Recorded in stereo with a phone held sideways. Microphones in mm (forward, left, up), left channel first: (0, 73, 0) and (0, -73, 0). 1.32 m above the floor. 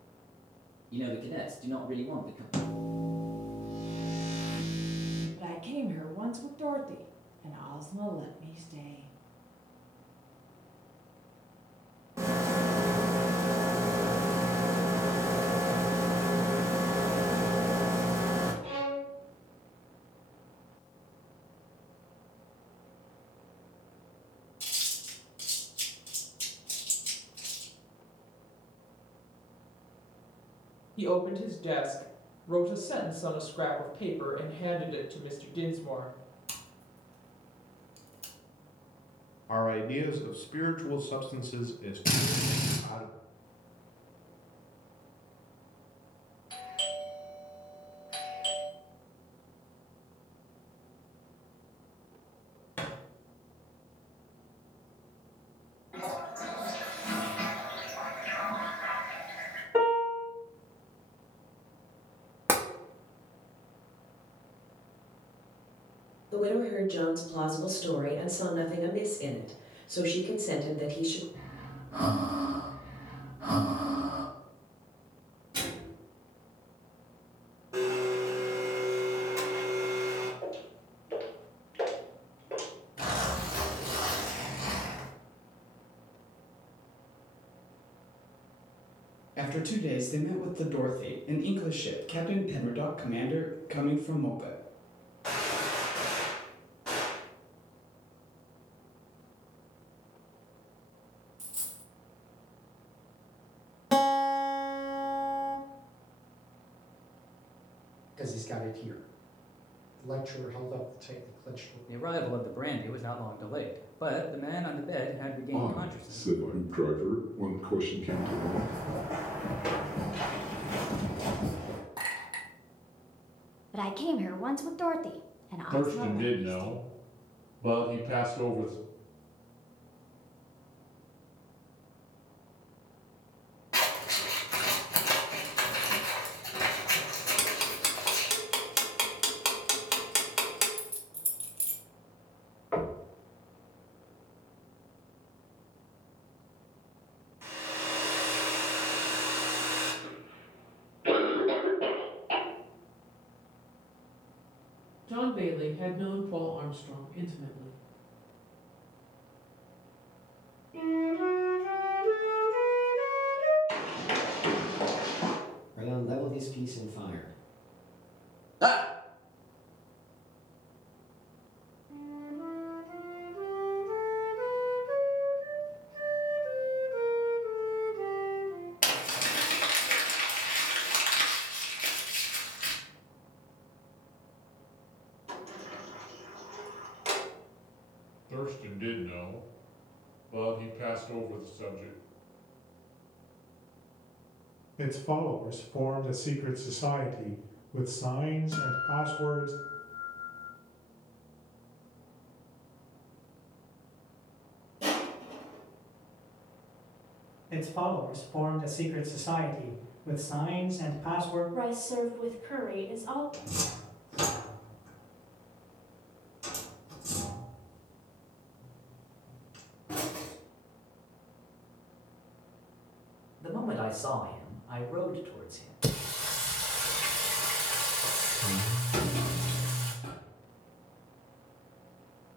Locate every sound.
0.9 s a man speaking: 50° right (ahead or behind), 0.9 m
2.5 s a microwave: 55° left (ahead or behind), 1.3 m
5.4 s a woman speaking: 50° right (ahead or behind), 0.5 m
12.2 s a rattle: 20° right (ahead or behind), 0.5 m
18.6 s a violin: 45° right (ahead or behind), 0.8 m
24.6 s chewing: 15° left (ahead or behind), 1.9 m
31.0 s a woman speaking: 40° left (ahead or behind), 1.0 m
36.5 s scissors: 45° right (ahead or behind), 0.7 m
39.5 s a man speaking: 65° left (ahead or behind), 0.6 m
42.0 s a drill: 75° left (ahead or behind), 1.1 m
46.5 s a doorbell: 35° left (ahead or behind), 1.2 m
52.8 s a thud: 15° left (ahead or behind), 0.9 m
55.9 s a toilet flushing: 5° left (ahead or behind), 0.9 m
59.7 s a piano: 20° right (ahead or behind), 1.2 m
62.5 s tapping: 15° right (ahead or behind), 0.7 m
66.3 s a woman speaking: 80° left, 1.5 m
71.3 s breathing: 15° right (ahead or behind), 1.3 m
75.5 s a microwave: 30° right (ahead or behind), 1.4 m
77.7 s a blender: 20° right (ahead or behind), 0.7 m
80.4 s footsteps: 25° left (ahead or behind), 1.5 m; by 82.7 s 20° right (ahead or behind), 1.4 m
83.0 s a zipper: 90° left, 1.5 m
89.4 s a man speaking: 65° left (ahead or behind), 1.0 m
95.2 s a gunshot: 5° left (ahead or behind), 1.9 m
101.4 s a dropped coin: 50° right (ahead or behind), 1.9 m
103.9 s a guitar: centre (ahead or behind), 1.3 m
108.2 s a man speaking: centre (ahead or behind), 2.0 m
111.9 s a man speaking: 25° left (ahead or behind), 0.6 m
115.5 s a man speaking: 50° right (ahead or behind), 1.8 m
118.1 s footsteps: 35° right (ahead or behind), 1.9 m; by 121.8 s 40° left (ahead or behind), 1.8 m
122.0 s a clink: 30° right (ahead or behind), 0.7 m
123.7 s a woman speaking: 5° left (ahead or behind), 0.5 m
125.7 s a man speaking: 65° right (ahead or behind), 1.3 m
133.7 s scissors: 25° left (ahead or behind), 0.8 m
137.4 s ticking: 5° right (ahead or behind), 1.0 m
140.8 s keys jangling: 45° right (ahead or behind), 0.6 m
142.7 s knocking: 10° left (ahead or behind), 1.0 m
147.4 s a hair dryer: 15° right (ahead or behind), 0.7 m
150.0 s a cough: 60° right (ahead or behind), 1.4 m
155.1 s a woman speaking: 35° right (ahead or behind), 0.9 m
160.7 s a flute: 55° right (ahead or behind), 1.3 m
163.7 s running footsteps: 55° left (ahead or behind), 2 m; by 165.4 s 15° left (ahead or behind), 1.6 m
165.8 s a man speaking: 80° left, 1.1 m
168.6 s a shout: 25° right (ahead or behind), 0.7 m
171.9 s a flute: 25° right (ahead or behind), 0.5 m
178.8 s crumpling: 65° left (ahead or behind), 0.9 m
185.3 s a sliding door: 45° right (ahead or behind), 0.7 m
188.3 s a man speaking: 75° left (ahead or behind), 1.7 m
194.8 s a man speaking: 55° left (ahead or behind), 0.8 m
198.5 s a guitar: 30° left (ahead or behind), 0.7 m
204.8 s crushing: 50° right (ahead or behind), 2 m
207.5 s a man speaking: 20° left (ahead or behind), 2 m
211.5 s a woman speaking: 5° left (ahead or behind), 2 m
213.3 s a cupboard door: 50° right (ahead or behind), 1.2 m
218.6 s a pop: 10° left (ahead or behind), 0.9 m
223.4 s a man speaking: 10° right (ahead or behind), 1.8 m
225.8 s singing: 5° left (ahead or behind), 1.0 m
228.9 s a clunk: 50° right (ahead or behind), 1.7 m